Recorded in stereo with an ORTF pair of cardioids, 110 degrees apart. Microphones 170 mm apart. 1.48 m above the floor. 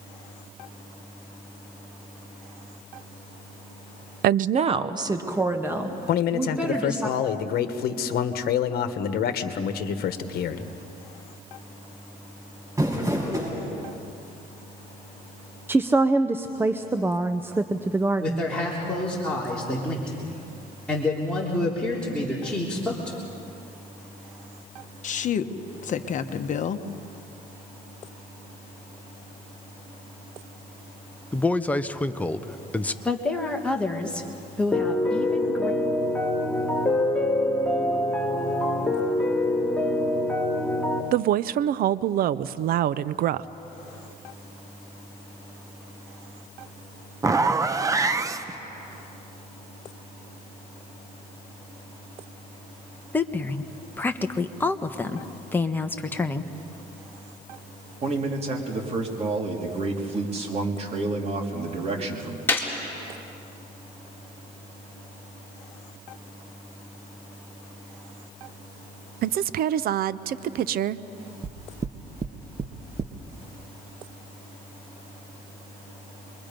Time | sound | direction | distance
4.2 | a woman speaking | 65° right | 0.6 m
6.1 | a man speaking | 65° left | 1.4 m
12.8 | crumpling | 20° right | 6.5 m
15.7 | a woman speaking | 15° right | 0.6 m
18.2 | a man speaking | 5° left | 3.5 m
25.0 | a woman speaking | 50° left | 1.2 m
31.3 | a man speaking | 10° left | 0.8 m
33.0 | a woman speaking | 5° left | 2 m
34.7 | a piano | 5° left | 2.5 m
41.1 | a woman speaking | 60° right | 0.5 m
47.2 | a zipper | 20° right | 0.9 m
53.1 | a woman speaking | 10° left | 1.2 m
58.0 | a man speaking | 40° right | 3.5 m
62.5 | a gunshot | 15° left | 4 m
69.2 | a woman speaking | 60° right | 0.7 m
71.4 | knocking | 25° right | 1.2 m